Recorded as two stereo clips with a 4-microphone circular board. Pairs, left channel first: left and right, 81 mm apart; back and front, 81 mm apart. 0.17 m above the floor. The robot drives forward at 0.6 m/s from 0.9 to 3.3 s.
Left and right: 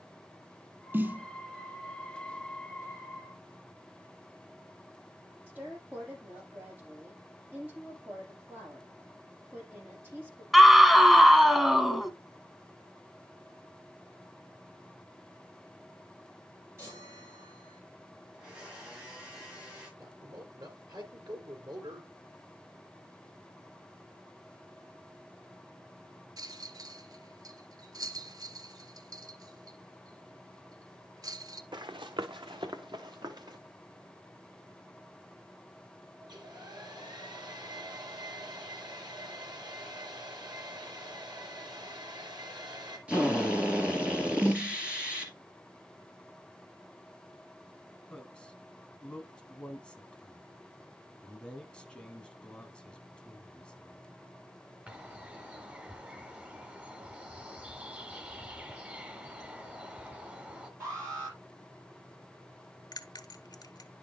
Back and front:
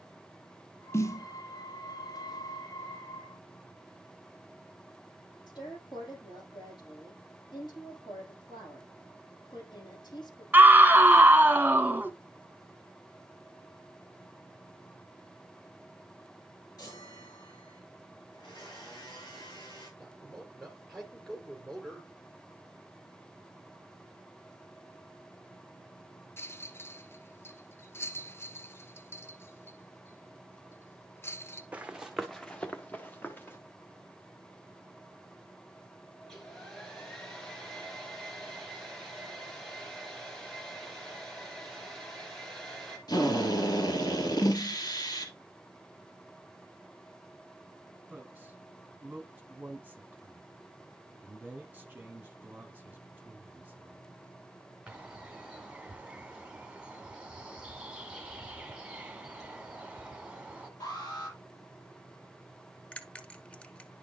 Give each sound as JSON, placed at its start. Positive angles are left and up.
{"t": 0.9, "sound": "a snare drum", "azimuth_deg": -145, "distance_m": 0.5}
{"t": 5.5, "sound": "a woman speaking", "azimuth_deg": -160, "distance_m": 5.0}
{"t": 10.5, "sound": "a scream", "azimuth_deg": -10, "distance_m": 1.1}
{"t": 16.8, "sound": "a chime", "azimuth_deg": -145, "distance_m": 4.5}
{"t": 18.3, "sound": "a blender", "azimuth_deg": -170, "distance_m": 5.5}
{"t": 20.0, "sound": "a man speaking", "azimuth_deg": -100, "distance_m": 2.5}
{"t": 26.4, "sound": "a rattle", "azimuth_deg": -125, "distance_m": 0.6}
{"t": 31.7, "sound": "running footsteps", "azimuth_deg": -70, "distance_m": 0.7}
{"t": 36.2, "sound": "a hair dryer", "azimuth_deg": -100, "distance_m": 2.0}
{"t": 43.1, "sound": "a drill", "azimuth_deg": -165, "distance_m": 2.5}
{"t": 44.4, "sound": "a snare drum", "azimuth_deg": -145, "distance_m": 0.6}
{"t": 48.1, "sound": "a man speaking", "azimuth_deg": 25, "distance_m": 1.0}
{"t": 54.9, "sound": "a bird", "azimuth_deg": -50, "distance_m": 1.2}
{"t": 60.8, "sound": "an alarm", "azimuth_deg": -150, "distance_m": 7.5}
{"t": 62.9, "sound": "a bell", "azimuth_deg": 105, "distance_m": 0.5}